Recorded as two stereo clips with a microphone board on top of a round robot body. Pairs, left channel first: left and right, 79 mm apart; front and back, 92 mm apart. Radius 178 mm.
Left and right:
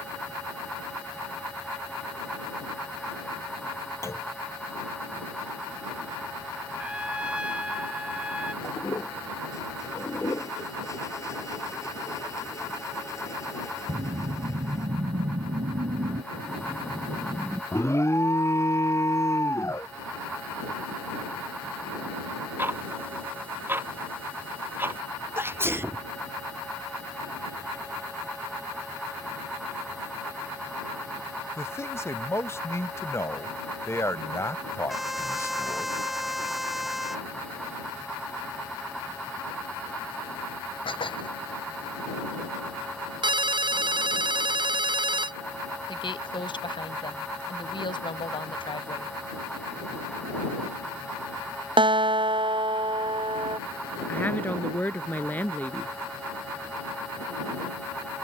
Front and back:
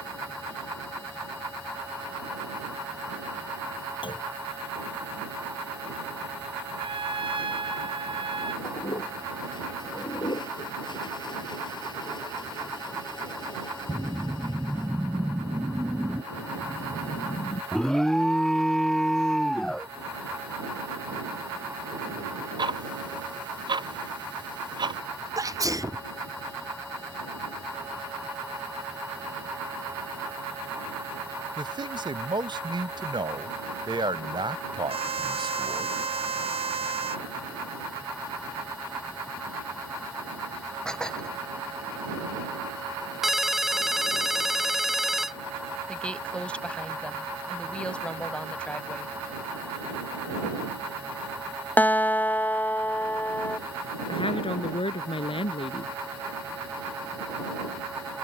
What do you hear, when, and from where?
4.0 s a clunk: 35° left
6.8 s a trumpet: 170° right
8.6 s a toilet flushing: 40° left
13.9 s a whoosh: 105° right
16.3 s a whoosh: 25° right
17.7 s an alarm: 80° left
22.6 s ticking: 155° right
25.4 s a sneeze: 145° right
31.6 s a man speaking: 145° left
34.9 s a trumpet: straight behind
40.9 s dishes clattering: 85° left
43.2 s a ringtone: 95° right
45.9 s a woman speaking: 80° left
51.8 s a guitar: 70° right
54.1 s a woman speaking: 20° left